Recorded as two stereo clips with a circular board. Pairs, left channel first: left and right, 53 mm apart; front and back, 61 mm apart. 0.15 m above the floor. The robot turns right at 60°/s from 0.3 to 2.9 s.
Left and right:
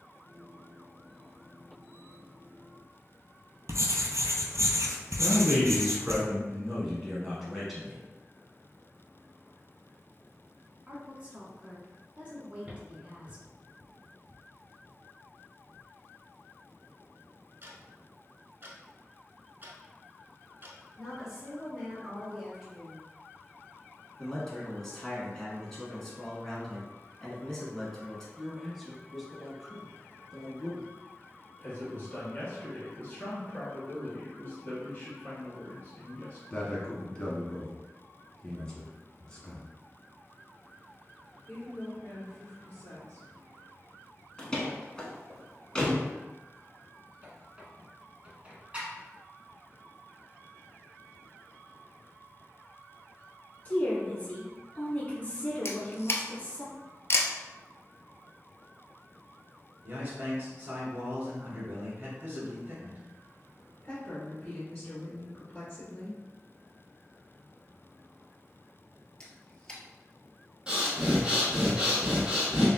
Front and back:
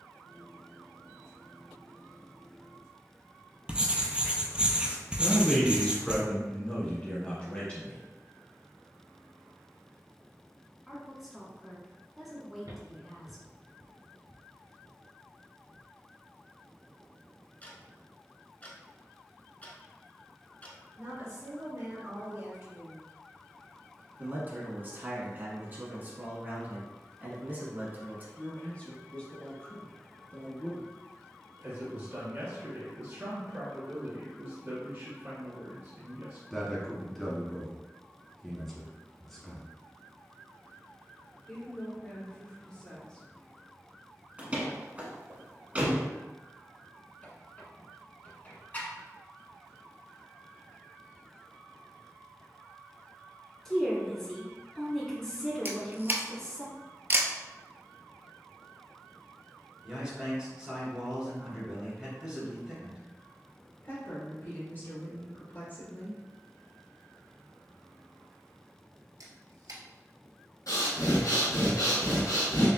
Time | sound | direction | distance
3.7 | writing | 110° right | 0.6 m
5.2 | a man speaking | 65° right | 1.8 m
6.5 | a man speaking | straight ahead | 1.0 m
10.9 | a woman speaking | 100° right | 1.4 m
12.7 | footsteps | 155° right | 1.6 m
17.6 | ticking | 60° right | 0.7 m
21.0 | a woman speaking | 165° right | 1.9 m
24.2 | a man speaking | 165° left | 1.5 m
28.4 | a man speaking | 10° left | 1.0 m
31.6 | a man speaking | 135° left | 1.7 m
36.5 | a man speaking | 80° left | 1.0 m
41.5 | a woman speaking | 65° left | 1.2 m
44.4 | a door slam | 145° left | 0.9 m
47.2 | a squeak | 40° right | 1.2 m
53.6 | a woman speaking | 75° left | 1.1 m
55.6 | a camera shutter | 125° left | 0.6 m
59.8 | a man speaking | 115° right | 1.6 m
63.8 | a woman speaking | 20° left | 1.5 m
69.2 | a camera shutter | 160° left | 0.9 m
70.7 | breathing | 20° right | 1.6 m